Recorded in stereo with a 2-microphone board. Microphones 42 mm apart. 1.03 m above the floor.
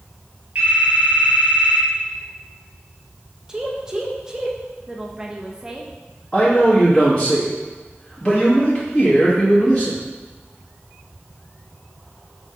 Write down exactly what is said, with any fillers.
Cheep, cheep, cheep, little Freddie would say. I know you don't see, but you might hear if you would listen.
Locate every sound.
0.6 s a phone ringing: 40° right (ahead or behind), 1.9 m
3.5 s a woman speaking: 15° right (ahead or behind), 0.6 m
6.3 s a man speaking: 25° left (ahead or behind), 1.7 m